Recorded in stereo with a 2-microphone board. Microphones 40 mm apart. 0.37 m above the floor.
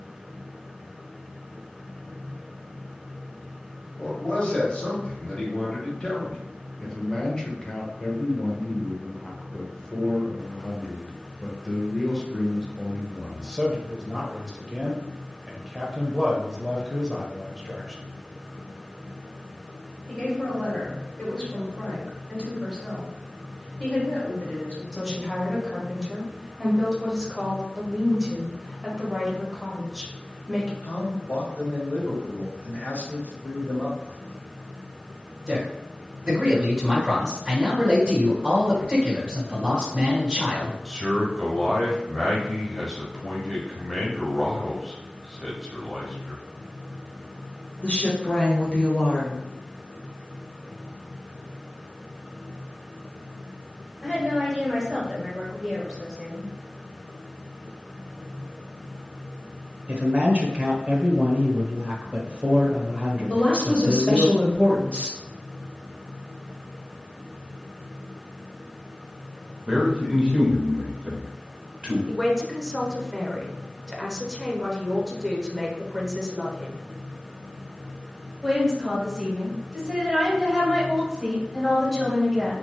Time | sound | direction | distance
4.0 | a man speaking | 35° left (ahead or behind) | 1.9 m
6.8 | a man speaking | 20° left (ahead or behind) | 0.8 m
13.4 | a man speaking | 15° right (ahead or behind) | 1.0 m
20.1 | a woman speaking | 30° left (ahead or behind) | 1.9 m
24.9 | a woman speaking | 10° right (ahead or behind) | 1.4 m
30.8 | a man speaking | 55° left (ahead or behind) | 1.8 m
35.5 | a man speaking | 25° right (ahead or behind) | 1.6 m
40.9 | a man speaking | 15° left (ahead or behind) | 1.5 m
47.8 | a woman speaking | 40° left (ahead or behind) | 1.4 m
54.0 | a woman speaking | 15° right (ahead or behind) | 1.4 m
59.9 | a man speaking | 35° right (ahead or behind) | 1.0 m
63.3 | a woman speaking | 30° left (ahead or behind) | 1.3 m
69.7 | a man speaking | 25° right (ahead or behind) | 1.1 m
72.1 | a man speaking | centre (ahead or behind) | 0.8 m
78.4 | a woman speaking | 5° right (ahead or behind) | 1.8 m